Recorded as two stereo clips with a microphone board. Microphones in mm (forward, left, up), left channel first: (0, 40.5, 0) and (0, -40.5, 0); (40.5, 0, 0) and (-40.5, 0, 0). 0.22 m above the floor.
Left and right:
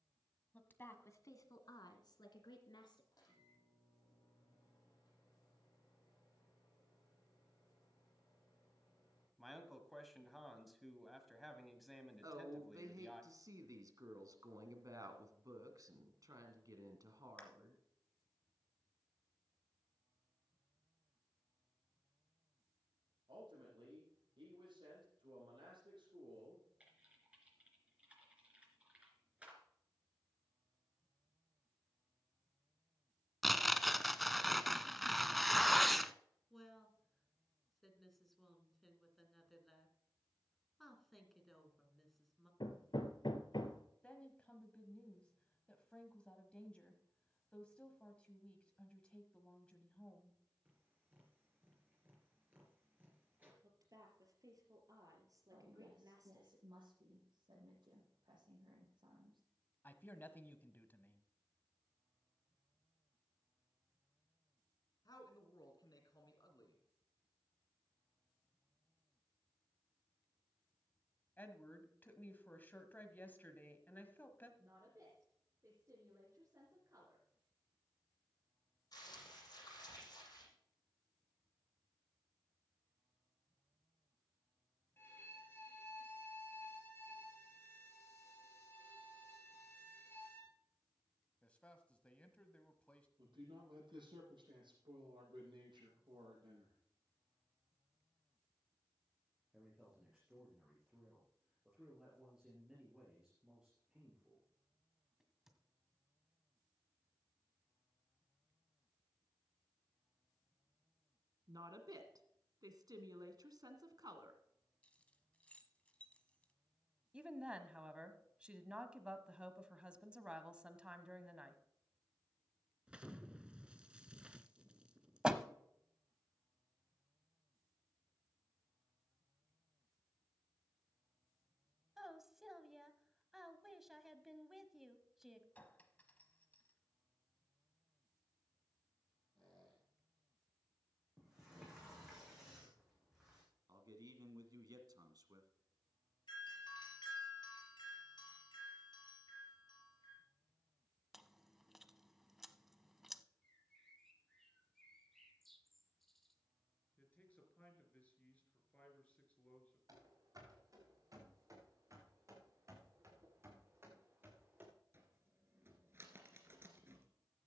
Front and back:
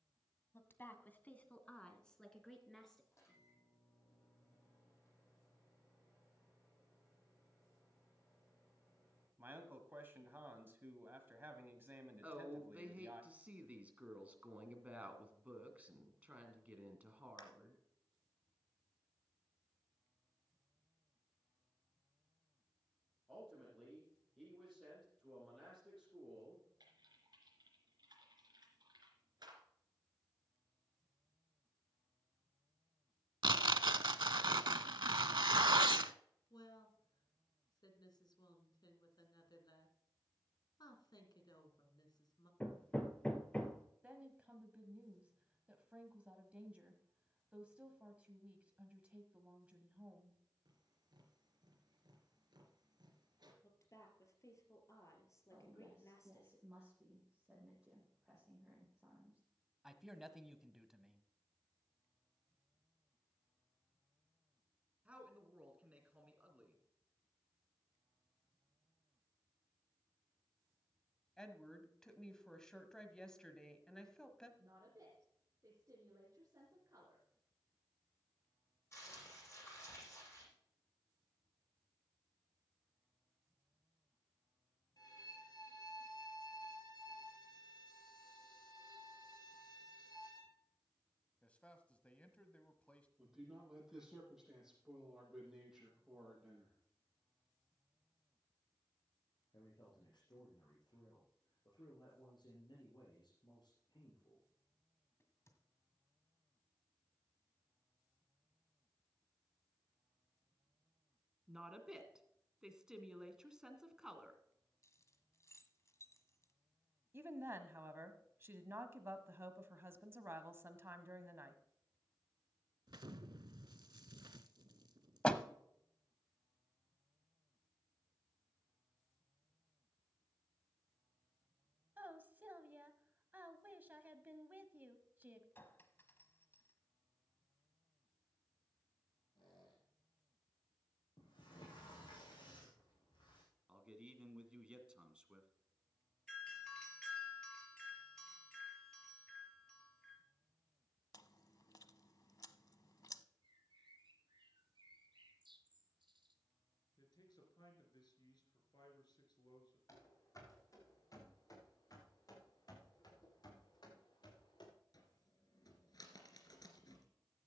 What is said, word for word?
looked back with faithful eyes like a great mastiff. My uncle questioned Hans, who, after having examined attentively oh, they hate the to see these girls going about with books and trying to get into Harvard. Ultimately, he was sent to a monastic school Well, said Missus Wilmington with another laugh, I'll think it over, Missus Muller. Then had come the good news that Frank was out of danger, though still far too weak to undertake the long journey home. Looked back with faithful eyes like oh, a great yes, mastiff. Yes, it must be, said Mitya, pressing her in his arms. I fear nothing you can do to me. How in the world can they call me ugly? Edward took me for a short drive yesterday, and I felt that... Not a bit. They stimulate your sense of color. As fast as they entered, they were placed... But do not let this circumstance spoil our good nature or our dinner. Harry felt an extraordinary thrill, a thrill that was in many ways most painful. Not a bit. They stimulate your sense of color. Even then, however, she did not give up the hope of her husband's arrival sometime during the night. Oh, Sylvia, I wish I had been with you, she I'll get even with you yet, Tom Swift. It takes a pint of this yeast for five or six loaves of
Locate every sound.
0.5 s a woman speaking: 30° left, 1.4 m; by 3.0 s 85° left, 3 m
3.1 s a microwave: 50° left, 6 m
9.4 s a man speaking: straight behind, 1.4 m
12.2 s a woman speaking: 115° right, 2 m
17.4 s a clap: 20° left, 2 m
23.3 s a man speaking: 85° right, 7 m
26.8 s typing on a keyboard: 160° right, 3 m
33.4 s tearing paper: straight behind, 0.5 m
36.5 s a woman speaking: 5° left, 2.5 m
42.6 s hammering: 75° left, 1.2 m
44.0 s a woman speaking: 140° left, 1.4 m
50.6 s tapping: 155° right, 4 m
53.6 s a woman speaking: 50° right, 4 m
55.5 s a woman speaking: 95° right, 6 m
59.8 s a man speaking: 100° left, 1.0 m
65.0 s a man speaking: 110° left, 3 m
71.4 s a woman speaking: 70° left, 1.4 m
74.6 s a woman speaking: 135° right, 3.5 m
78.9 s crumpling: 55° left, 8 m
85.0 s a violin: 30° left, 3 m
91.4 s a man speaking: 45° left, 1.0 m
93.2 s a man speaking: 95° right, 7 m
99.5 s a man speaking: 10° right, 4 m
105.2 s a crack: 10° right, 1.9 m
111.5 s a woman speaking: 100° right, 1.7 m
114.8 s keys jangling: 25° left, 1.1 m
117.1 s a woman speaking: 155° right, 1.1 m
122.9 s an explosion: 165° right, 0.7 m
125.2 s a door slam: 40° right, 0.7 m
132.0 s a woman speaking: 170° right, 1.1 m
135.6 s a clink: 35° left, 1.0 m
139.3 s a squeak: 10° left, 7.5 m
141.2 s a sliding door: 5° right, 6.5 m
143.7 s a man speaking: 105° right, 1.7 m
146.3 s a doorbell: 80° left, 5 m
151.1 s chewing: 5° right, 0.6 m
153.4 s a bird: straight behind, 1.5 m
157.0 s a man speaking: 20° left, 4 m
159.9 s running footsteps: 50° right, 6.5 m; by 164.7 s 25° right, 4 m
164.9 s a cupboard door: 30° right, 2 m